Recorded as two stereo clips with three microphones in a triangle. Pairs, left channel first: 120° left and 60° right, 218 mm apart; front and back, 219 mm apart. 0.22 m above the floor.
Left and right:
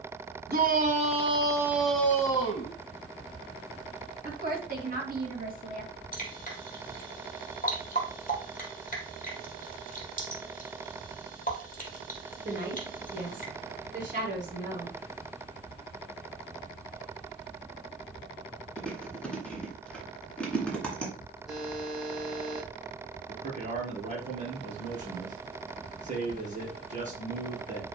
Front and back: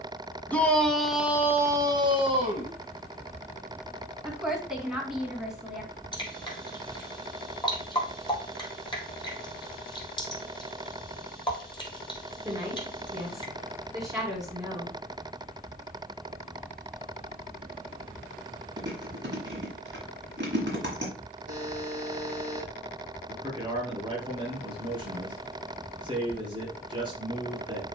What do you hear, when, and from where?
0.5 s a shout: 80° right, 1.6 m; by 2.7 s 150° left, 1.3 m
4.2 s a woman speaking: 95° right, 2.5 m
6.1 s dripping: 70° left, 2.0 m
12.4 s a woman speaking: 105° right, 3 m
18.8 s chewing: 155° right, 2.5 m
21.5 s a buzzer: 150° right, 3.5 m
23.3 s a man speaking: 110° right, 3 m